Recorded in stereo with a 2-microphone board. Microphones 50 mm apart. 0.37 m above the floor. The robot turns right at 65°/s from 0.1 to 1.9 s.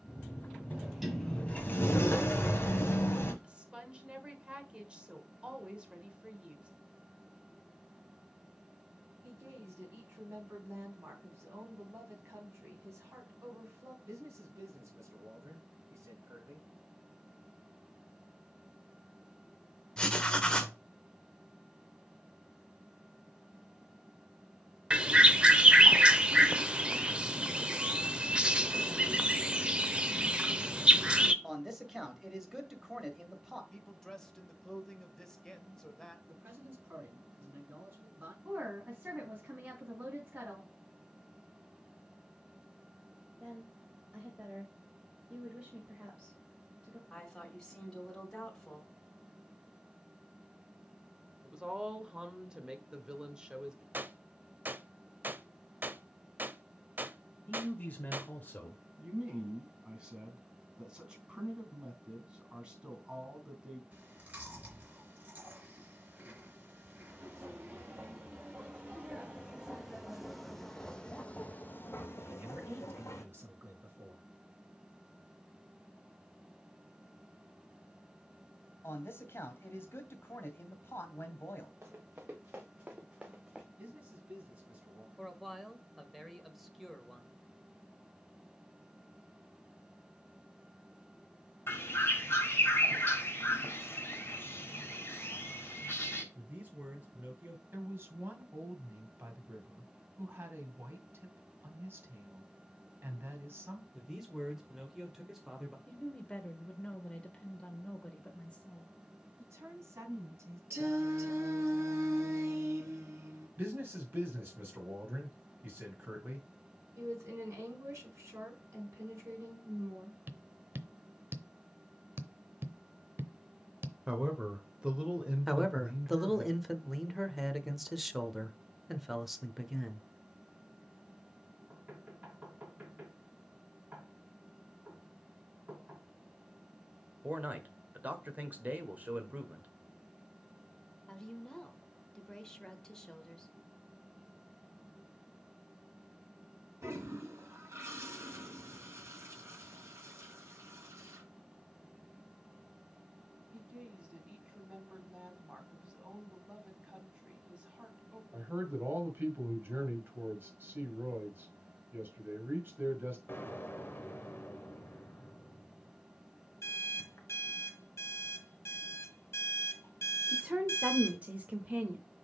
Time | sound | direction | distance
0.7 | a sliding door | 25° right | 1.4 m
3.4 | a woman speaking | 20° right (ahead or behind) | 1.4 m
9.2 | a woman speaking | 60° right (ahead or behind) | 3.5 m
14.1 | a man speaking | 70° right (ahead or behind) | 3.5 m
20.0 | writing | 20° left (ahead or behind) | 1.1 m
24.9 | a bird | 20° right (ahead or behind) | 0.7 m
31.4 | a man speaking | 10° right (ahead or behind) | 1.7 m
33.7 | a man speaking | 10° left (ahead or behind) | 1.2 m
36.3 | a man speaking | 45° right (ahead or behind) | 3.5 m
38.5 | a woman speaking | 40° right (ahead or behind) | 2.5 m
43.4 | a woman speaking | 30° right (ahead or behind) | 1.9 m
47.1 | a woman speaking | 10° left (ahead or behind) | 2.5 m
51.4 | a woman speaking | 15° right (ahead or behind) | 0.8 m
53.9 | a gunshot | 40° right (ahead or behind) | 0.5 m
57.5 | a man speaking | 35° left (ahead or behind) | 1.2 m
59.0 | a man speaking | 20° right (ahead or behind) | 3 m
63.9 | chewing | 35° right (ahead or behind) | 3.5 m
67.1 | footsteps | 35° right (ahead or behind) | 2.5 m
72.2 | a woman speaking | 50° right (ahead or behind) | 3 m
78.8 | a man speaking | 50° left (ahead or behind) | 1.8 m
81.8 | running footsteps | 55° right (ahead or behind) | 3 m
83.8 | a man speaking | 35° right (ahead or behind) | 3.5 m
85.2 | a man speaking | 5° right (ahead or behind) | 1.3 m
91.7 | a bird | 50° left (ahead or behind) | 1.9 m
96.3 | a man speaking | 30° right (ahead or behind) | 4 m
97.7 | a woman speaking | 50° right (ahead or behind) | 2 m
103.9 | a man speaking | 5° right (ahead or behind) | 1.5 m
105.9 | a woman speaking | 20° left (ahead or behind) | 1.1 m
109.4 | a woman speaking | 70° right (ahead or behind) | 3.5 m
110.7 | singing | 60° right (ahead or behind) | 3.5 m
113.6 | a man speaking | 45° right (ahead or behind) | 2 m
117.0 | a woman speaking | 60° right (ahead or behind) | 4 m
120.3 | tapping | 45° right (ahead or behind) | 0.7 m
124.1 | a man speaking | 15° right (ahead or behind) | 1.0 m
125.5 | a man speaking | 5° right (ahead or behind) | 0.8 m
131.7 | knocking | 40° right (ahead or behind) | 3 m
137.2 | a man speaking | 35° right (ahead or behind) | 1.2 m
141.1 | a woman speaking | 15° left (ahead or behind) | 1.0 m
146.8 | a toilet flushing | 65° right (ahead or behind) | 2 m
153.5 | a woman speaking | 25° right (ahead or behind) | 2.5 m
158.3 | a man speaking | 45° right (ahead or behind) | 1.9 m
163.3 | an explosion | 50° left (ahead or behind) | 0.9 m
166.6 | an alarm clock | 65° left (ahead or behind) | 1.3 m
170.3 | a woman speaking | 30° right (ahead or behind) | 0.9 m